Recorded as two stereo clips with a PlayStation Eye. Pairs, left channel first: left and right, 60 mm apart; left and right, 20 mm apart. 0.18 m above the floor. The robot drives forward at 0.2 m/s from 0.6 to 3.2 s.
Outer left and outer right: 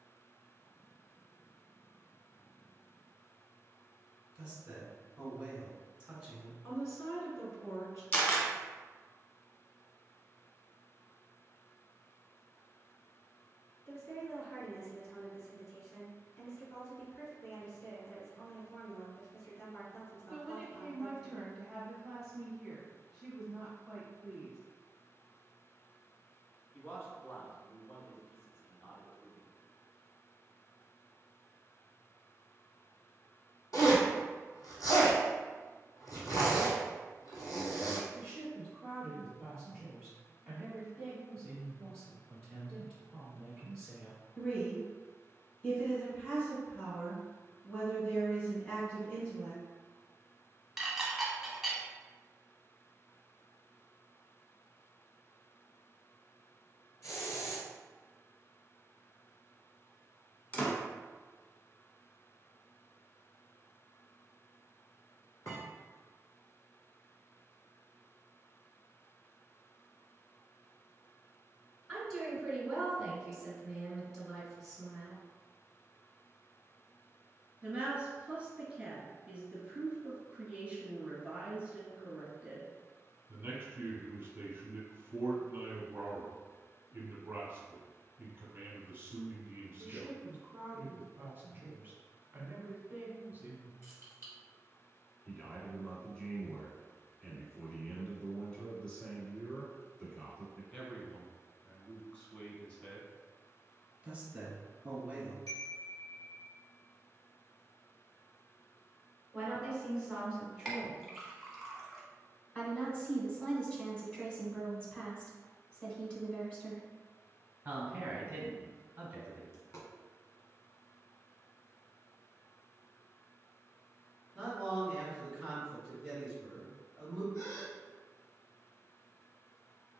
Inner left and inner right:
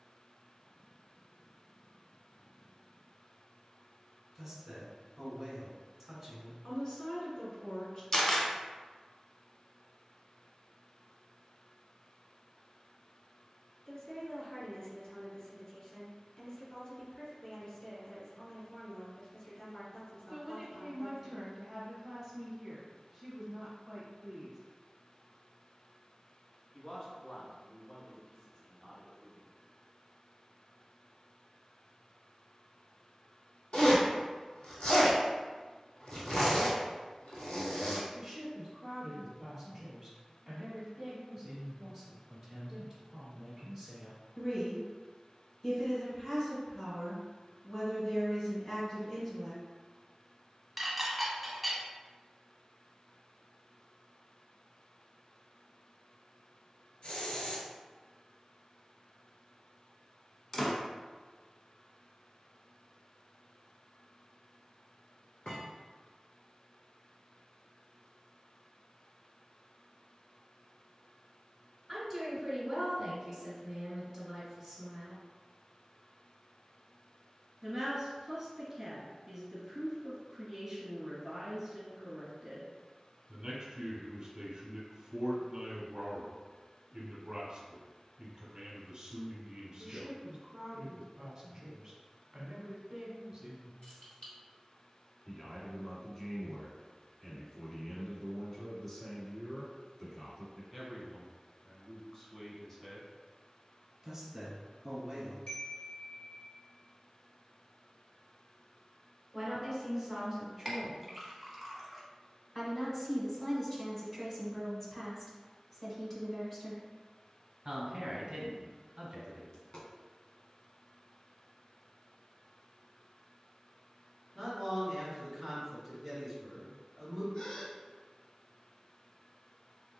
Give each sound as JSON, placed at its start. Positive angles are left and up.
{"t": 4.3, "sound": "a man speaking", "side_deg": -15, "distance_m": 1.5}
{"t": 6.6, "sound": "a woman speaking", "side_deg": 50, "distance_m": 1.8}
{"t": 8.1, "sound": "a camera shutter", "side_deg": 35, "distance_m": 1.0}
{"t": 13.9, "sound": "a woman speaking", "side_deg": 45, "distance_m": 2.0}
{"t": 20.3, "sound": "a woman speaking", "side_deg": -5, "distance_m": 1.1}
{"t": 26.7, "sound": "a man speaking", "side_deg": 40, "distance_m": 1.5}
{"t": 33.7, "sound": "a zipper", "side_deg": 85, "distance_m": 1.7}
{"t": 38.1, "sound": "a woman speaking", "side_deg": 5, "distance_m": 1.4}
{"t": 44.4, "sound": "a woman speaking", "side_deg": 20, "distance_m": 1.2}
{"t": 50.8, "sound": "dishes clattering", "side_deg": -5, "distance_m": 0.7}
{"t": 57.0, "sound": "a hiss", "side_deg": 65, "distance_m": 0.8}
{"t": 60.5, "sound": "a door slam", "side_deg": 25, "distance_m": 1.0}
{"t": 65.5, "sound": "a thud", "side_deg": 70, "distance_m": 1.1}
{"t": 71.9, "sound": "a woman speaking", "side_deg": 0, "distance_m": 1.9}
{"t": 77.6, "sound": "a woman speaking", "side_deg": -20, "distance_m": 1.2}
{"t": 83.3, "sound": "a man speaking", "side_deg": -30, "distance_m": 1.3}
{"t": 89.8, "sound": "a woman speaking", "side_deg": -30, "distance_m": 1.3}
{"t": 93.8, "sound": "keys jangling", "side_deg": 55, "distance_m": 1.7}
{"t": 95.2, "sound": "a man speaking", "side_deg": 10, "distance_m": 1.4}
{"t": 100.7, "sound": "a man speaking", "side_deg": 20, "distance_m": 1.2}
{"t": 104.0, "sound": "a man speaking", "side_deg": -20, "distance_m": 1.1}
{"t": 105.5, "sound": "a chime", "side_deg": 75, "distance_m": 1.5}
{"t": 109.3, "sound": "a woman speaking", "side_deg": 0, "distance_m": 2.0}
{"t": 110.7, "sound": "a clink", "side_deg": 0, "distance_m": 1.0}
{"t": 112.5, "sound": "a woman speaking", "side_deg": 15, "distance_m": 1.0}
{"t": 117.7, "sound": "a man speaking", "side_deg": -25, "distance_m": 1.3}
{"t": 119.5, "sound": "a dropped coin", "side_deg": 55, "distance_m": 1.6}
{"t": 124.3, "sound": "a man speaking", "side_deg": 0, "distance_m": 1.6}
{"t": 127.3, "sound": "a gasp", "side_deg": 55, "distance_m": 1.1}